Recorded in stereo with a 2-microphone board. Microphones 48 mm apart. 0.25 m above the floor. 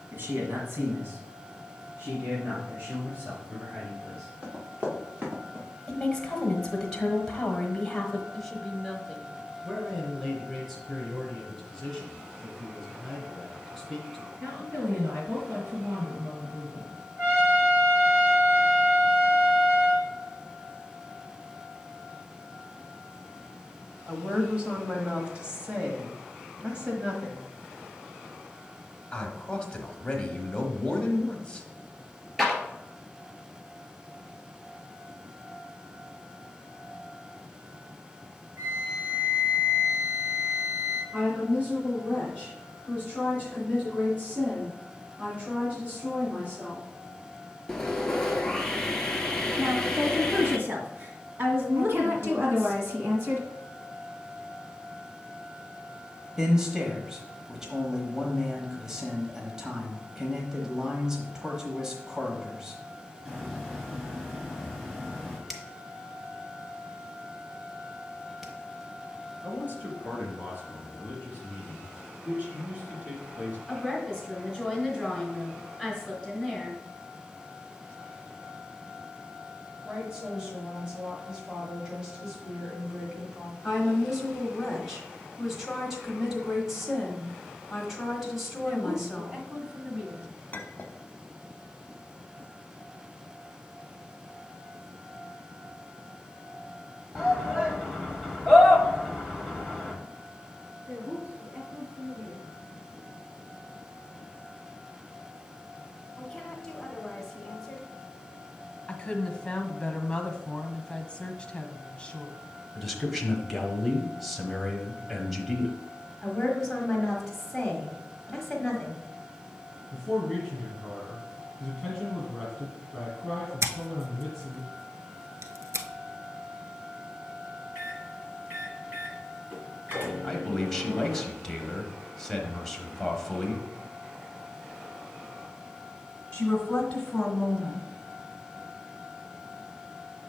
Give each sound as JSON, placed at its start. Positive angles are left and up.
{"t": 0.1, "sound": "a man speaking", "side_deg": -50, "distance_m": 1.7}
{"t": 4.4, "sound": "running footsteps", "side_deg": -30, "distance_m": 2.5}
{"t": 5.9, "sound": "a woman speaking", "side_deg": 5, "distance_m": 1.3}
{"t": 8.3, "sound": "a woman speaking", "side_deg": 5, "distance_m": 1.0}
{"t": 9.6, "sound": "a man speaking", "side_deg": -5, "distance_m": 3.0}
{"t": 14.4, "sound": "a woman speaking", "side_deg": -60, "distance_m": 2.5}
{"t": 17.2, "sound": "a trumpet", "side_deg": -45, "distance_m": 3.0}
{"t": 24.1, "sound": "a woman speaking", "side_deg": -25, "distance_m": 1.4}
{"t": 29.1, "sound": "a man speaking", "side_deg": 20, "distance_m": 1.2}
{"t": 32.4, "sound": "a clap", "side_deg": -5, "distance_m": 3.0}
{"t": 38.6, "sound": "a flute", "side_deg": -50, "distance_m": 2.5}
{"t": 41.1, "sound": "a woman speaking", "side_deg": -30, "distance_m": 2.5}
{"t": 47.7, "sound": "sawing", "side_deg": 15, "distance_m": 0.8}
{"t": 49.6, "sound": "a woman speaking", "side_deg": -55, "distance_m": 1.9}
{"t": 51.8, "sound": "a woman speaking", "side_deg": -60, "distance_m": 1.8}
{"t": 56.4, "sound": "a man speaking", "side_deg": -10, "distance_m": 1.0}
{"t": 63.2, "sound": "a hiss", "side_deg": -15, "distance_m": 3.0}
{"t": 65.5, "sound": "a finger snap", "side_deg": 0, "distance_m": 1.1}
{"t": 69.4, "sound": "a man speaking", "side_deg": -40, "distance_m": 2.5}
{"t": 73.7, "sound": "a woman speaking", "side_deg": -15, "distance_m": 2.5}
{"t": 79.8, "sound": "a woman speaking", "side_deg": -20, "distance_m": 1.4}
{"t": 83.6, "sound": "a woman speaking", "side_deg": -10, "distance_m": 1.5}
{"t": 88.7, "sound": "a woman speaking", "side_deg": -20, "distance_m": 1.4}
{"t": 90.5, "sound": "a clink", "side_deg": 40, "distance_m": 0.8}
{"t": 97.2, "sound": "a shout", "side_deg": -15, "distance_m": 1.4}
{"t": 100.9, "sound": "a woman speaking", "side_deg": -30, "distance_m": 2.0}
{"t": 106.2, "sound": "a woman speaking", "side_deg": 10, "distance_m": 0.9}
{"t": 108.9, "sound": "a woman speaking", "side_deg": 15, "distance_m": 1.3}
{"t": 112.8, "sound": "a man speaking", "side_deg": 0, "distance_m": 1.1}
{"t": 116.2, "sound": "a woman speaking", "side_deg": 5, "distance_m": 1.3}
{"t": 119.9, "sound": "a man speaking", "side_deg": 0, "distance_m": 2.0}
{"t": 123.6, "sound": "scissors", "side_deg": -85, "distance_m": 0.6}
{"t": 127.8, "sound": "a microwave", "side_deg": -40, "distance_m": 2.0}
{"t": 130.2, "sound": "a man speaking", "side_deg": 10, "distance_m": 1.0}
{"t": 136.3, "sound": "a woman speaking", "side_deg": 20, "distance_m": 1.6}